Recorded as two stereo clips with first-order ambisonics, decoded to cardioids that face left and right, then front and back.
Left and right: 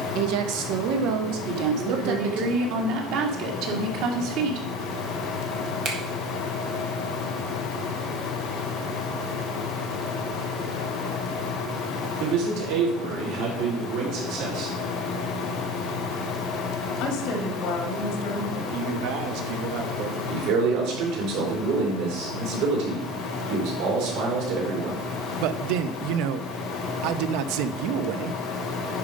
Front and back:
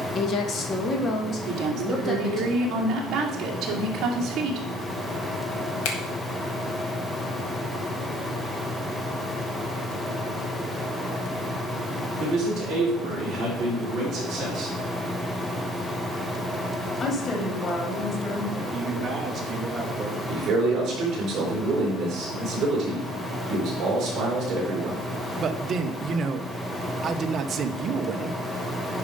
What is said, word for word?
Ajax slowly rose against the filigree on that basket till he cut his feet. The visit to Avebury had been a great success. I studied well, Mister Even Bass came about perfect. He fairly outstripped himself in willingness and civility. He was all smiles to everyone. But then, you know, I did not send you away.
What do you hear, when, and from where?
0.1 s a woman speaking: 55° right, 1.1 m; by 2.5 s 75° right, 2.5 m
1.4 s a woman speaking: 120° right, 2 m
5.8 s a finger snap: 25° right, 1.7 m
12.2 s a man speaking: 100° right, 4.5 m
17.0 s a woman speaking: 60° left, 2.5 m
18.7 s a man speaking: 105° right, 1.9 m
20.3 s a man speaking: 110° right, 4 m
25.4 s a man speaking: 115° right, 0.7 m